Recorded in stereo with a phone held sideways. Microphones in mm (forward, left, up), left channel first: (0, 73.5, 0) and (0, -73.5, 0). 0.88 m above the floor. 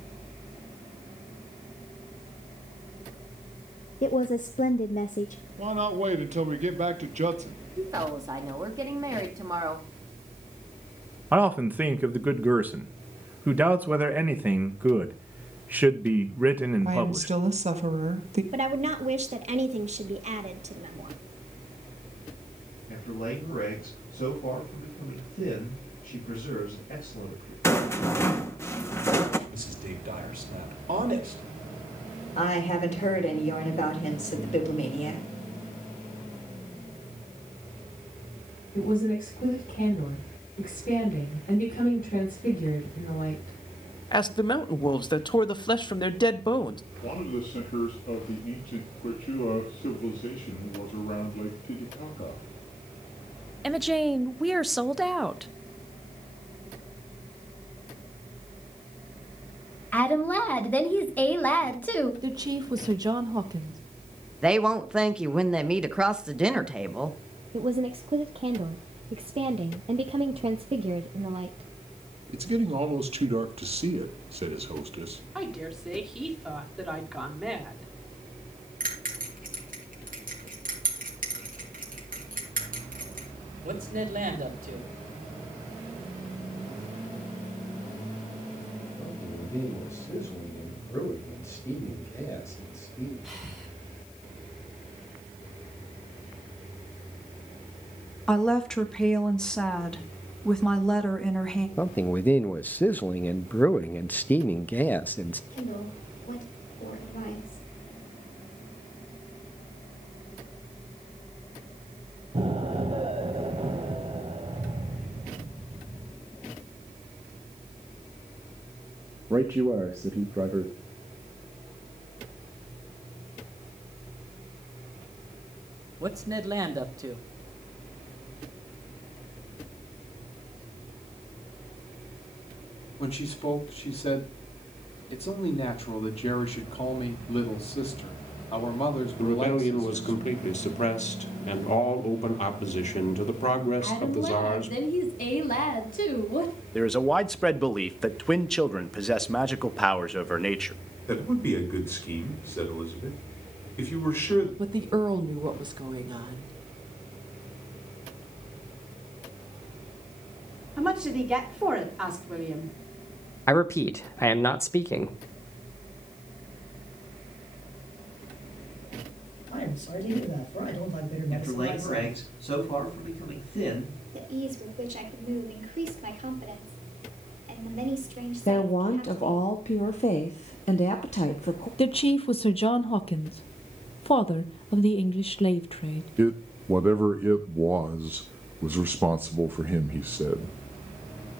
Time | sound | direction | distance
4.0 | a woman speaking | 60° left (ahead or behind) | 0.5 m
5.6 | a man speaking | 50° right (ahead or behind) | 1.2 m
7.8 | a woman speaking | 25° right (ahead or behind) | 2.0 m
11.3 | a man speaking | 10° right (ahead or behind) | 0.8 m
16.8 | a woman speaking | 50° right (ahead or behind) | 1.2 m
18.5 | a woman speaking | 50° right (ahead or behind) | 1.4 m
22.9 | a man speaking | 80° left | 6.5 m
27.6 | a rattle | 20° left (ahead or behind) | 1.1 m
29.5 | a man speaking | 75° right (ahead or behind) | 3 m
32.4 | a woman speaking | 55° left (ahead or behind) | 4.5 m
38.7 | a woman speaking | 75° left (ahead or behind) | 8 m
44.1 | a man speaking | 30° left (ahead or behind) | 0.8 m
47.0 | a man speaking | 65° left (ahead or behind) | 1.9 m
53.6 | a woman speaking | centre (ahead or behind) | 0.6 m
59.9 | a woman speaking | 10° left (ahead or behind) | 1.6 m
62.2 | a woman speaking | 25° right (ahead or behind) | 1.0 m
64.4 | a woman speaking | 5° right (ahead or behind) | 0.8 m
67.5 | a woman speaking | 40° right (ahead or behind) | 0.7 m
72.3 | a man speaking | 45° right (ahead or behind) | 1.3 m
75.3 | a woman speaking | centre (ahead or behind) | 2.5 m
78.8 | a bell | 70° right (ahead or behind) | 3 m
83.6 | a man speaking | 75° right (ahead or behind) | 4 m
89.0 | a man speaking | 20° left (ahead or behind) | 6 m
93.2 | breathing | centre (ahead or behind) | 5 m
98.3 | a woman speaking | 5° left (ahead or behind) | 1.5 m
101.8 | a man speaking | 15° left (ahead or behind) | 0.6 m
105.5 | a woman speaking | 70° left (ahead or behind) | 4.5 m
112.3 | an explosion | 40° right (ahead or behind) | 1.5 m
119.3 | a man speaking | 20° right (ahead or behind) | 1.1 m
126.0 | a man speaking | 25° right (ahead or behind) | 1.3 m
133.0 | a man speaking | 45° left (ahead or behind) | 2 m
139.2 | a man speaking | 50° left (ahead or behind) | 1.6 m
143.8 | a woman speaking | 70° left (ahead or behind) | 2.5 m
146.8 | a man speaking | 5° left (ahead or behind) | 0.7 m
151.1 | a man speaking | 15° left (ahead or behind) | 3.5 m
154.6 | a woman speaking | 30° right (ahead or behind) | 1.0 m
160.8 | a woman speaking | 5° right (ahead or behind) | 3 m
163.5 | a man speaking | 20° left (ahead or behind) | 0.7 m
169.5 | a man speaking | 55° left (ahead or behind) | 3.5 m
171.3 | a man speaking | 45° left (ahead or behind) | 8.5 m
174.1 | a woman speaking | 65° right (ahead or behind) | 3 m
178.5 | a woman speaking | 50° left (ahead or behind) | 1.0 m
181.8 | a woman speaking | 45° left (ahead or behind) | 0.8 m
186.2 | a man speaking | 15° right (ahead or behind) | 0.6 m